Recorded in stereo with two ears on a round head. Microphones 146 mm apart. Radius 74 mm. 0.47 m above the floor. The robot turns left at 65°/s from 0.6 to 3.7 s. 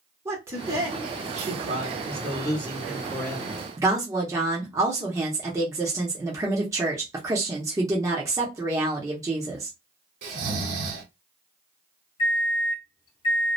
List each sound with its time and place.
0.2 s a man speaking: 25° right, 1.0 m; by 3.6 s 135° left, 1.0 m
3.8 s a woman speaking: 20° right (ahead or behind), 0.7 m
10.2 s snoring: 80° right, 1.2 m
12.2 s a microwave: 30° left (ahead or behind), 1.4 m